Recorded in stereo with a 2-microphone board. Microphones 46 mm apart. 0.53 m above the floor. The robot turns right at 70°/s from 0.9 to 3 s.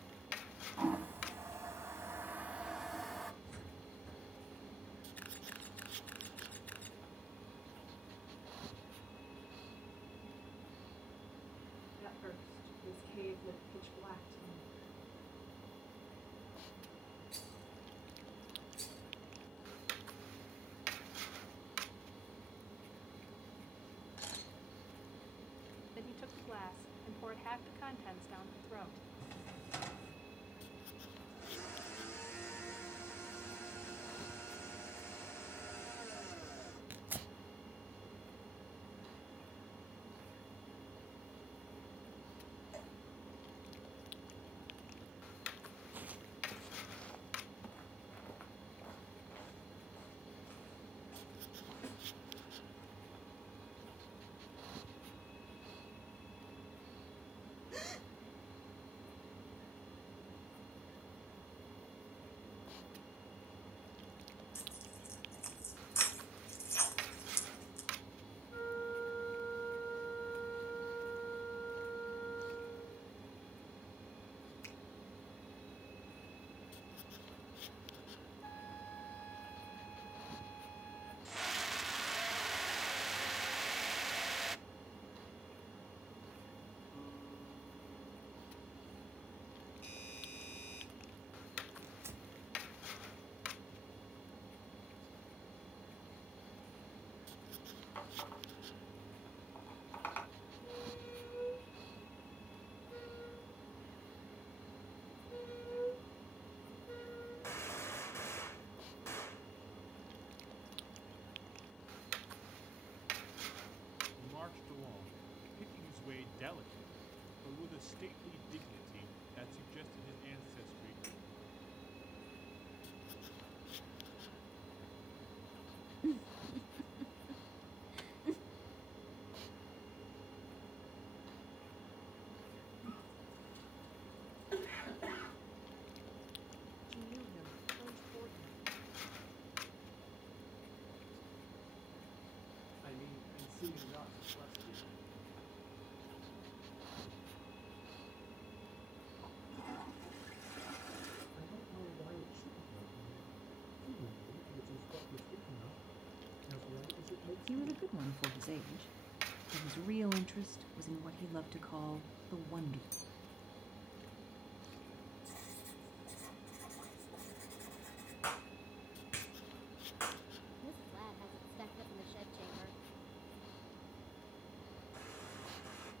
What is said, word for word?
And poured half the contents down her throat. Along, picking his way delicately, but with a stately dignity that suggested his ancestry. She knew him, so important. I mean, and seeing enough to trust you. I don't know why it shouldn't work. Which is what was good enough, as well as it makes He was a good one for his age, but his real interest was in what he loved to call the wonderful. Missus Ladd has it stacked up in the shed chamber.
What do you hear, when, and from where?
0.8 s a toilet flushing: 40° right (ahead or behind), 1.2 m; by 3.3 s 5° left (ahead or behind), 1.2 m
3.4 s a cupboard door: 15° left (ahead or behind), 6.5 m
5.2 s a camera shutter: 35° left (ahead or behind), 0.6 m
12.0 s a woman speaking: 50° left (ahead or behind), 5 m
17.3 s a rattle: 10° left (ahead or behind), 5 m
24.2 s a camera shutter: 55° left (ahead or behind), 3.5 m
26.0 s a woman speaking: 20° left (ahead or behind), 1.4 m
29.2 s a crack: 50° left (ahead or behind), 9 m
31.3 s a blender: 50° left (ahead or behind), 8.5 m
36.9 s tearing paper: 45° right (ahead or behind), 0.8 m
42.7 s dripping: 60° left (ahead or behind), 3.5 m
45.9 s footsteps: 40° right (ahead or behind), 0.7 m; by 52.8 s 40° left (ahead or behind), 7.5 m
51.8 s a snare drum: 55° left (ahead or behind), 9 m
57.7 s a gasp: 10° left (ahead or behind), 1.0 m
64.5 s tearing paper: 65° left (ahead or behind), 2.5 m
68.5 s a flute: 65° left (ahead or behind), 3.5 m
74.6 s a finger snap: 85° left, 4.5 m
78.4 s a flute: 40° left (ahead or behind), 2.5 m
81.2 s a scream: 5° right (ahead or behind), 1.0 m
86.9 s a guitar: 25° left (ahead or behind), 6 m
89.8 s a doorbell: 45° left (ahead or behind), 8 m
91.8 s tearing paper: 70° right (ahead or behind), 1.6 m
98.0 s a running tap: 40° left (ahead or behind), 3 m
100.6 s a squeak: 45° left (ahead or behind), 2 m
107.4 s a gunshot: 70° left (ahead or behind), 1.3 m
114.2 s a man speaking: 15° right (ahead or behind), 0.7 m
121.0 s breaking glass: 65° left (ahead or behind), 4.5 m
126.0 s a giggle: 20° right (ahead or behind), 0.7 m
128.0 s a microwave: 10° left (ahead or behind), 0.7 m
132.8 s a cough: 45° left (ahead or behind), 5 m
136.9 s a woman speaking: 20° left (ahead or behind), 1.0 m
142.8 s a man speaking: 65° left (ahead or behind), 7 m
149.2 s a toilet flushing: 85° left, 5.5 m
151.3 s a man speaking: 75° left (ahead or behind), 5 m
157.5 s a woman speaking: 25° right (ahead or behind), 0.7 m
162.9 s a bell: 85° left, 3.5 m
165.2 s writing: 55° left (ahead or behind), 9 m
168.2 s a clap: 55° left (ahead or behind), 4.5 m
170.6 s a woman speaking: 30° right (ahead or behind), 0.8 m
174.9 s a gunshot: 55° left (ahead or behind), 5.5 m